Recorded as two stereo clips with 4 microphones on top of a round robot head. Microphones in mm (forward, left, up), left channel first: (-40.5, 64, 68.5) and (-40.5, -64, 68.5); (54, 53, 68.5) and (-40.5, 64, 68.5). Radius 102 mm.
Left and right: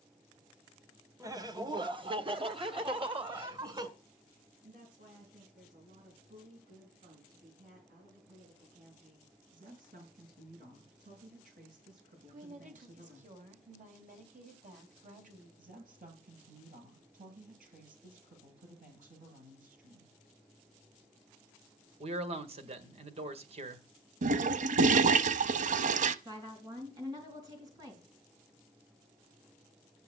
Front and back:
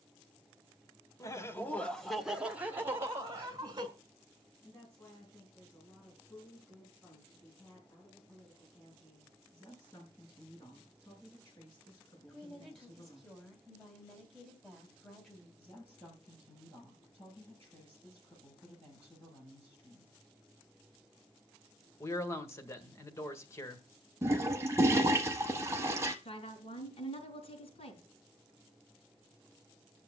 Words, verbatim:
And that's why I think there's a lot of food good funds to be had out of the political campaign. Let some continued on, hoping to trace this privilege Queen undertook his cure and by a medicated bath gradually. Zeb Stump continued on, hoping to trace this cripple to the banks of the running stream. We are alone, said Denton, and the door is secure. Drive out one, and another will take his place.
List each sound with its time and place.
1.2 s laughter: 40° right, 1.5 m; by 3.9 s 140° right, 2.5 m
4.6 s a woman speaking: 80° right, 6 m
9.5 s a woman speaking: 75° right, 7 m
12.2 s a woman speaking: 95° right, 3.5 m
15.6 s a woman speaking: 80° right, 9 m
22.0 s a man speaking: 65° right, 1.7 m
24.2 s a toilet flushing: 115° right, 0.7 m
26.2 s a woman speaking: 25° right, 4.5 m